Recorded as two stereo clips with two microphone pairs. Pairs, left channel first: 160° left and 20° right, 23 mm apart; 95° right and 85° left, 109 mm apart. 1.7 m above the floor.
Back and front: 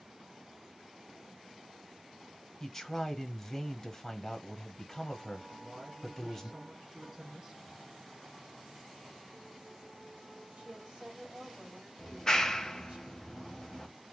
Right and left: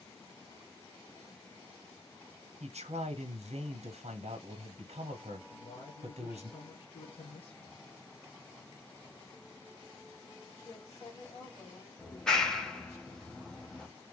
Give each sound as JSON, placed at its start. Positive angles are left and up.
{"t": 2.6, "sound": "a man speaking", "azimuth_deg": 90, "distance_m": 0.9}
{"t": 5.5, "sound": "a man speaking", "azimuth_deg": -85, "distance_m": 1.2}
{"t": 10.6, "sound": "a woman speaking", "azimuth_deg": -35, "distance_m": 1.4}
{"t": 12.0, "sound": "a clap", "azimuth_deg": -175, "distance_m": 0.7}